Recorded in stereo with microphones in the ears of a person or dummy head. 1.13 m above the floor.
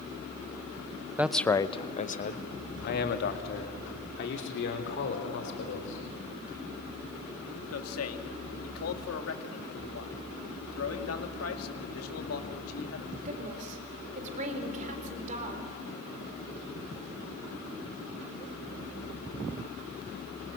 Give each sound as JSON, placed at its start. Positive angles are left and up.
{"t": 1.2, "sound": "a man speaking", "side_deg": -10, "distance_m": 0.7}
{"t": 7.7, "sound": "a man speaking", "side_deg": 75, "distance_m": 2.5}
{"t": 13.2, "sound": "a woman speaking", "side_deg": -40, "distance_m": 4.0}